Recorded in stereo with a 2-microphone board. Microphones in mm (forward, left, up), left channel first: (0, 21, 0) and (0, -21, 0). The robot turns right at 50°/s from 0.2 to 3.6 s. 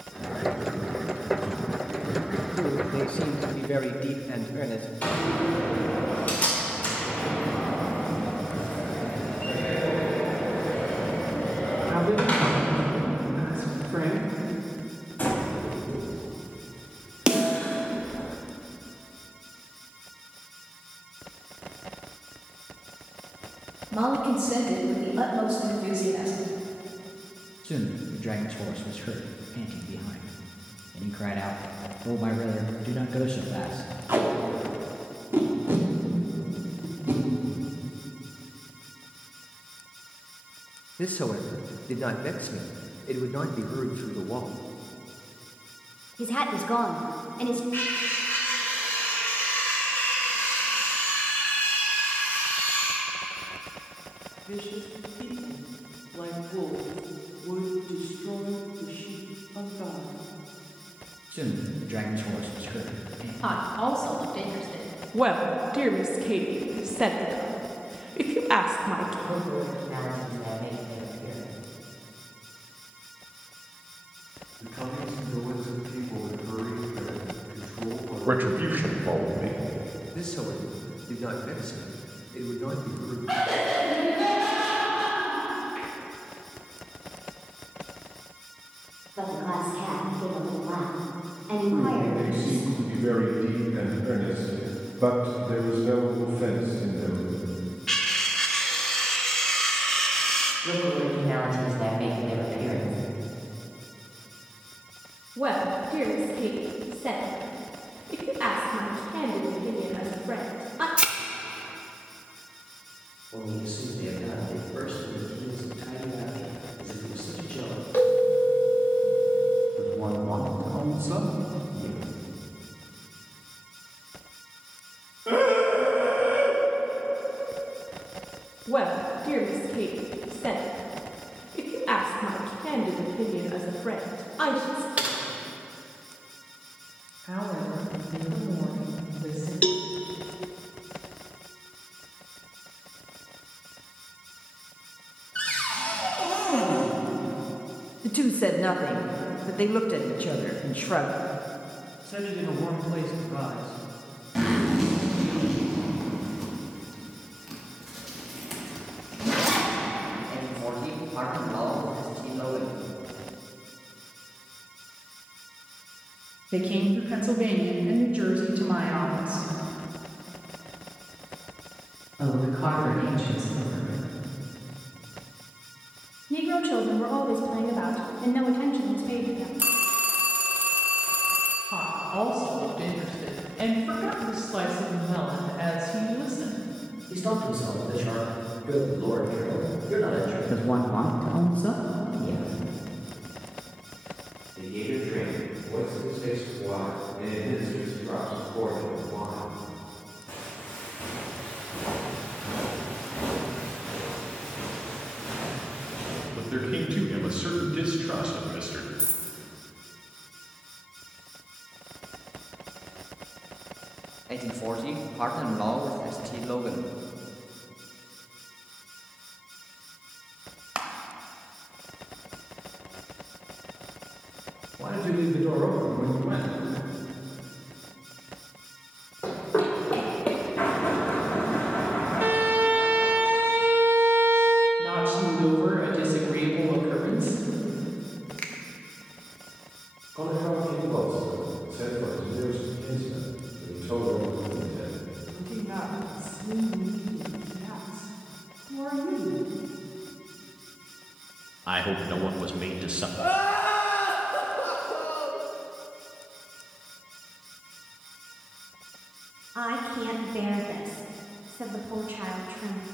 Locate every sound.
2.6 s a man speaking: 15° left, 0.6 m; by 4.9 s 70° left, 0.6 m
5.0 s a door slam: 40° left (ahead or behind), 2 m
11.9 s a woman speaking: 70° right (ahead or behind), 2 m
15.2 s breathing: 50° left (ahead or behind), 1.8 m
17.3 s a snare drum: 25° right (ahead or behind), 1.2 m
23.9 s a woman speaking: 35° right (ahead or behind), 1.1 m
27.6 s a man speaking: 20° left (ahead or behind), 0.6 m
34.1 s tape being pulled: 70° right (ahead or behind), 1.3 m
41.0 s a man speaking: 40° left (ahead or behind), 0.6 m
46.2 s a woman speaking: 30° left (ahead or behind), 0.6 m
47.7 s cutlery clinking: 70° left (ahead or behind), 2 m
54.5 s a woman speaking: 50° left (ahead or behind), 1.2 m
61.3 s a man speaking: 45° right (ahead or behind), 1.1 m
63.4 s a woman speaking: 15° left (ahead or behind), 1.3 m
65.1 s a woman speaking: 15° right (ahead or behind), 0.7 m
69.3 s a woman speaking: 85° right, 2 m
74.6 s a man speaking: 30° right (ahead or behind), 3 m
78.3 s a man speaking: 55° right (ahead or behind), 0.9 m
80.1 s a man speaking: 20° left (ahead or behind), 1.2 m
83.3 s laughter: centre (ahead or behind), 2.5 m
89.2 s a woman speaking: 30° right (ahead or behind), 2.5 m
91.7 s a man speaking: 50° right (ahead or behind), 1.2 m
97.9 s cutlery clinking: 15° left (ahead or behind), 0.9 m
100.6 s a woman speaking: 20° right (ahead or behind), 2 m
105.4 s a woman speaking: 40° right (ahead or behind), 0.9 m
111.0 s a thud: 25° right (ahead or behind), 0.6 m
113.3 s a man speaking: 30° left (ahead or behind), 2.5 m
117.9 s a phone ringing: 65° left (ahead or behind), 2 m
119.8 s a man speaking: 75° right (ahead or behind), 1.3 m
125.3 s a scream: 45° right (ahead or behind), 2.5 m
128.7 s a woman speaking: 25° left (ahead or behind), 0.8 m
135.0 s typing on a keyboard: 35° right (ahead or behind), 1.1 m
137.2 s a woman speaking: 25° right (ahead or behind), 1.1 m
139.6 s a cowbell: 35° left (ahead or behind), 0.5 m
145.3 s a cupboard door: 35° left (ahead or behind), 0.9 m
148.0 s a woman speaking: 40° left (ahead or behind), 0.7 m
152.1 s a man speaking: 15° left (ahead or behind), 1.2 m
154.3 s a zipper: centre (ahead or behind), 1.4 m
160.3 s a man speaking: 40° right (ahead or behind), 1.7 m
166.5 s a woman speaking: 35° right (ahead or behind), 1.2 m
172.2 s a woman speaking: 5° right (ahead or behind), 2 m
176.3 s a woman speaking: 50° left (ahead or behind), 1.1 m
179.6 s a phone ringing: 50° right (ahead or behind), 1.0 m
181.7 s a woman speaking: 20° right (ahead or behind), 0.9 m
187.1 s a man speaking: 25° right (ahead or behind), 2.5 m
190.5 s a man speaking: 35° left (ahead or behind), 0.7 m
194.6 s a man speaking: 10° right (ahead or behind), 3 m
200.3 s footsteps: 60° left (ahead or behind), 2.5 m; by 206.2 s 15° left (ahead or behind), 5.5 m
206.3 s a man speaking: 30° right (ahead or behind), 1.4 m
209.0 s a dropped coin: 75° right (ahead or behind), 0.8 m
214.3 s a man speaking: 5° right (ahead or behind), 0.9 m
220.8 s crushing: 30° right (ahead or behind), 0.8 m
224.8 s a man speaking: 55° right (ahead or behind), 1.7 m
229.2 s running footsteps: 55° left (ahead or behind), 3 m; by 230.4 s 30° left (ahead or behind), 1.6 m
230.6 s knocking: 55° left (ahead or behind), 1.9 m
232.2 s a violin: 65° right (ahead or behind), 0.5 m
234.8 s a woman speaking: 60° right (ahead or behind), 1.6 m
238.4 s a finger snap: 35° left (ahead or behind), 0.7 m
240.2 s a man speaking: 60° right (ahead or behind), 1.8 m
245.2 s a woman speaking: 60° right (ahead or behind), 1.5 m
251.7 s a man speaking: 30° right (ahead or behind), 0.7 m
253.2 s crying: 60° left (ahead or behind), 0.8 m
259.6 s a woman speaking: 55° right (ahead or behind), 0.9 m